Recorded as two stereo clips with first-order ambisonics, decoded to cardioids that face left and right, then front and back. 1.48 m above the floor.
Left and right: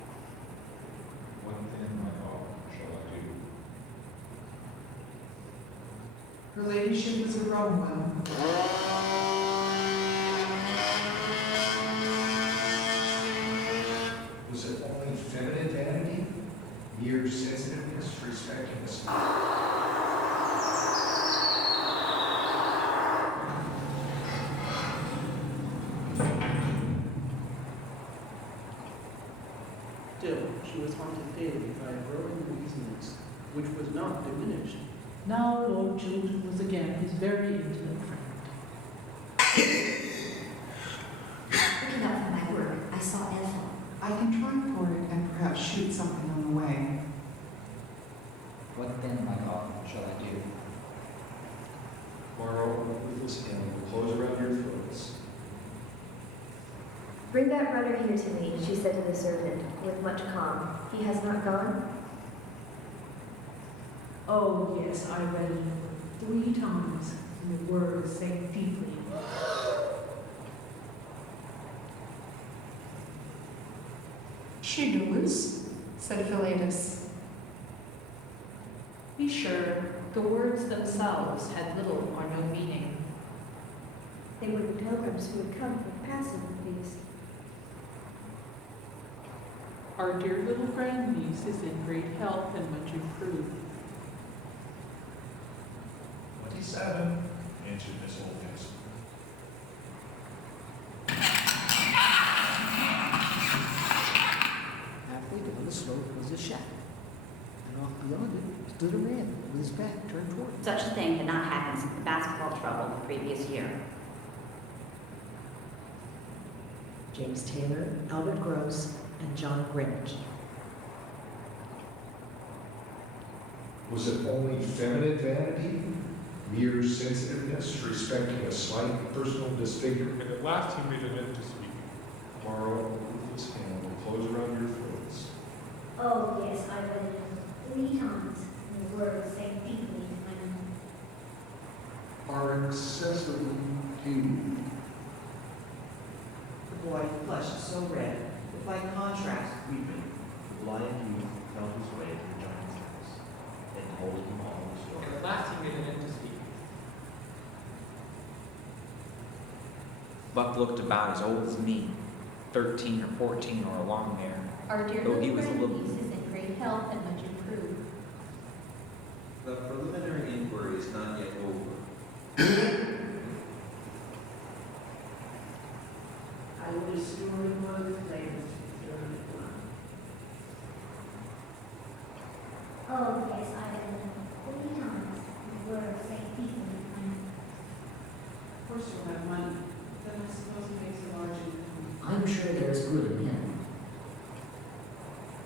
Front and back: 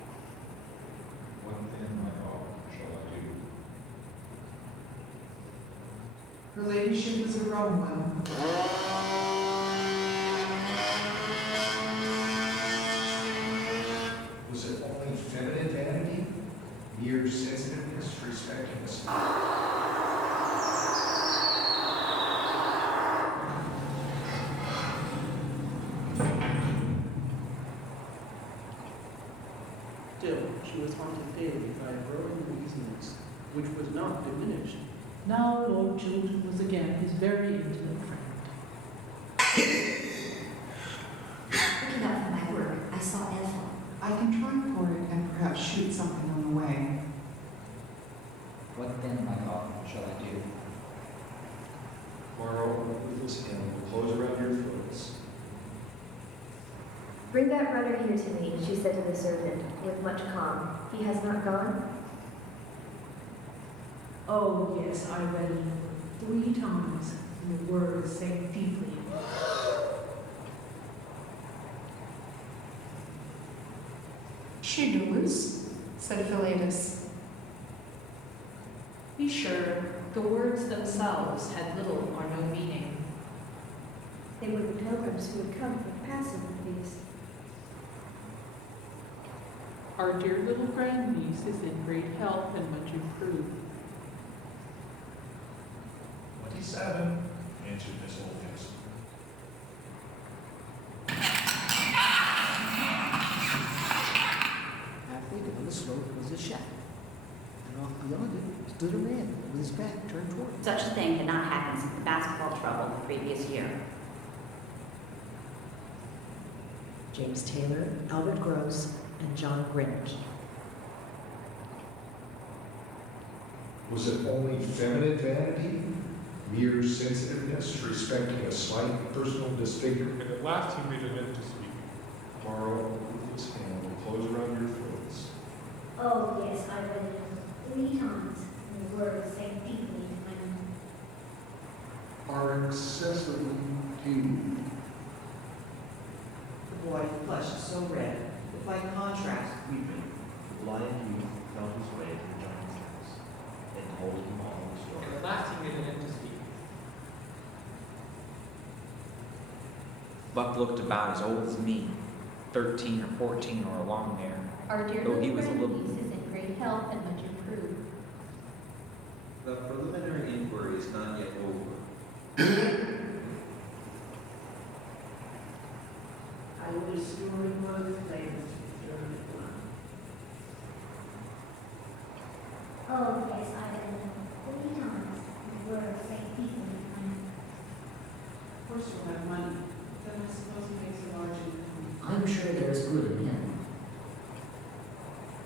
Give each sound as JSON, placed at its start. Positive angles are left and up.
{"t": 1.4, "sound": "a man speaking", "azimuth_deg": 40, "distance_m": 2.5}
{"t": 6.5, "sound": "a woman speaking", "azimuth_deg": 105, "distance_m": 2.5}
{"t": 8.2, "sound": "a blender", "azimuth_deg": 85, "distance_m": 0.6}
{"t": 14.4, "sound": "a man speaking", "azimuth_deg": 25, "distance_m": 3.0}
{"t": 19.1, "sound": "a bird", "azimuth_deg": 130, "distance_m": 3.0}
{"t": 23.3, "sound": "a sliding door", "azimuth_deg": 110, "distance_m": 1.5}
{"t": 30.2, "sound": "a woman speaking", "azimuth_deg": -165, "distance_m": 1.0}
{"t": 35.2, "sound": "a woman speaking", "azimuth_deg": 175, "distance_m": 0.7}
{"t": 39.4, "sound": "a gasp", "azimuth_deg": 90, "distance_m": 0.7}
{"t": 41.8, "sound": "a woman speaking", "azimuth_deg": 100, "distance_m": 1.2}
{"t": 44.0, "sound": "a woman speaking", "azimuth_deg": 125, "distance_m": 2.5}
{"t": 48.8, "sound": "a man speaking", "azimuth_deg": 70, "distance_m": 1.0}
{"t": 52.4, "sound": "a man speaking", "azimuth_deg": 150, "distance_m": 1.6}
{"t": 57.3, "sound": "a woman speaking", "azimuth_deg": 50, "distance_m": 1.3}
{"t": 64.3, "sound": "a woman speaking", "azimuth_deg": 115, "distance_m": 1.6}
{"t": 69.1, "sound": "breathing", "azimuth_deg": -15, "distance_m": 0.8}
{"t": 74.6, "sound": "a woman speaking", "azimuth_deg": -150, "distance_m": 1.1}
{"t": 79.2, "sound": "a woman speaking", "azimuth_deg": 65, "distance_m": 1.2}
{"t": 84.4, "sound": "a woman speaking", "azimuth_deg": 110, "distance_m": 1.6}
{"t": 90.0, "sound": "a woman speaking", "azimuth_deg": 15, "distance_m": 0.8}
{"t": 96.4, "sound": "a man speaking", "azimuth_deg": 75, "distance_m": 2.0}
{"t": 101.1, "sound": "a sliding door", "azimuth_deg": 105, "distance_m": 0.5}
{"t": 105.0, "sound": "a man speaking", "azimuth_deg": 60, "distance_m": 0.6}
{"t": 110.6, "sound": "a woman speaking", "azimuth_deg": -160, "distance_m": 1.0}
{"t": 117.1, "sound": "a woman speaking", "azimuth_deg": 0, "distance_m": 0.6}
{"t": 123.9, "sound": "a man speaking", "azimuth_deg": 15, "distance_m": 1.4}
{"t": 130.2, "sound": "a man speaking", "azimuth_deg": 125, "distance_m": 0.9}
{"t": 132.4, "sound": "a man speaking", "azimuth_deg": 105, "distance_m": 1.7}
{"t": 136.0, "sound": "a woman speaking", "azimuth_deg": 35, "distance_m": 2.5}
{"t": 142.3, "sound": "a man speaking", "azimuth_deg": 150, "distance_m": 1.5}
{"t": 146.7, "sound": "a man speaking", "azimuth_deg": 25, "distance_m": 1.2}
{"t": 149.6, "sound": "a man speaking", "azimuth_deg": 135, "distance_m": 0.8}
{"t": 155.0, "sound": "a man speaking", "azimuth_deg": 60, "distance_m": 1.6}
{"t": 160.3, "sound": "a man speaking", "azimuth_deg": 105, "distance_m": 0.6}
{"t": 164.7, "sound": "a woman speaking", "azimuth_deg": -150, "distance_m": 1.1}
{"t": 169.4, "sound": "a man speaking", "azimuth_deg": 170, "distance_m": 1.1}
{"t": 172.4, "sound": "a gasp", "azimuth_deg": 130, "distance_m": 1.6}
{"t": 176.6, "sound": "a woman speaking", "azimuth_deg": 25, "distance_m": 2.5}
{"t": 182.9, "sound": "a woman speaking", "azimuth_deg": 0, "distance_m": 2.0}
{"t": 188.7, "sound": "a woman speaking", "azimuth_deg": 45, "distance_m": 1.9}
{"t": 192.0, "sound": "a man speaking", "azimuth_deg": 135, "distance_m": 2.5}